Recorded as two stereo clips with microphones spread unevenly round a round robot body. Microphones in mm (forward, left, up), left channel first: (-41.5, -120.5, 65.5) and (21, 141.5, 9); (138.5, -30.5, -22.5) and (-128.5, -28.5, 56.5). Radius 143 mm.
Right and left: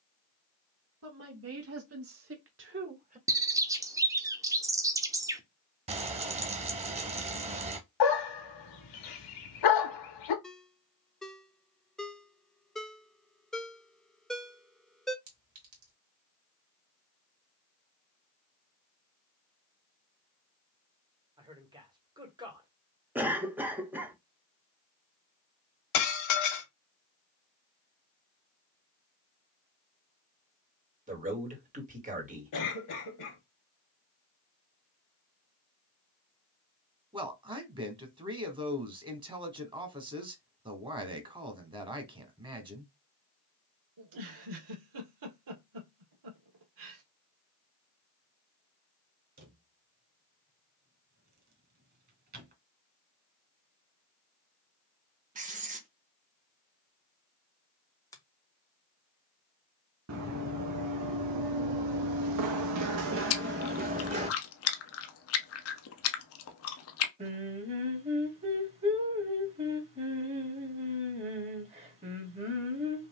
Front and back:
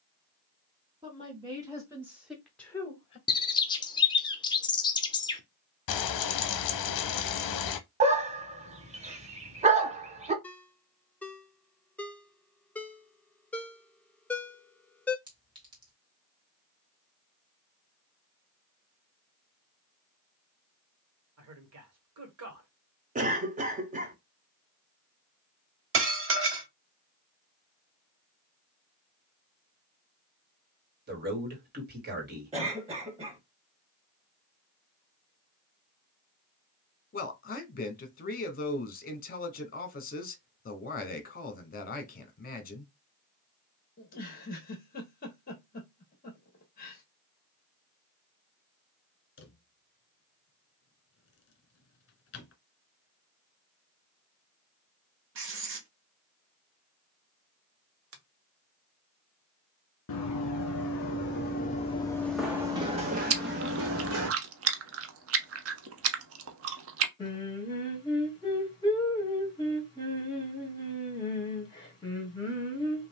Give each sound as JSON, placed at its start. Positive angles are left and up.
{"t": 1.0, "sound": "a woman speaking", "azimuth_deg": 100, "distance_m": 2.5}
{"t": 3.3, "sound": "a bird", "azimuth_deg": 25, "distance_m": 0.6}
{"t": 5.9, "sound": "frying", "azimuth_deg": 10, "distance_m": 0.7}
{"t": 8.0, "sound": "a dog barking", "azimuth_deg": -110, "distance_m": 1.2}
{"t": 10.4, "sound": "a ringtone", "azimuth_deg": 15, "distance_m": 0.5}
{"t": 15.3, "sound": "a clink", "azimuth_deg": 100, "distance_m": 2.5}
{"t": 21.4, "sound": "a man speaking", "azimuth_deg": 140, "distance_m": 1.6}
{"t": 23.1, "sound": "a cough", "azimuth_deg": 115, "distance_m": 0.9}
{"t": 25.9, "sound": "dishes clattering", "azimuth_deg": -130, "distance_m": 1.4}
{"t": 31.1, "sound": "a man speaking", "azimuth_deg": 115, "distance_m": 2.0}
{"t": 32.5, "sound": "a cough", "azimuth_deg": -105, "distance_m": 2.5}
{"t": 37.1, "sound": "a man speaking", "azimuth_deg": 20, "distance_m": 1.2}
{"t": 44.0, "sound": "a giggle", "azimuth_deg": 60, "distance_m": 1.6}
{"t": 49.4, "sound": "a drawer", "azimuth_deg": 30, "distance_m": 1.3}
{"t": 55.4, "sound": "writing", "azimuth_deg": 125, "distance_m": 1.0}
{"t": 58.1, "sound": "a finger snap", "azimuth_deg": 170, "distance_m": 1.3}
{"t": 60.1, "sound": "running footsteps", "azimuth_deg": 35, "distance_m": 1.5}
{"t": 63.3, "sound": "chewing", "azimuth_deg": -145, "distance_m": 0.8}
{"t": 67.2, "sound": "singing", "azimuth_deg": 40, "distance_m": 1.7}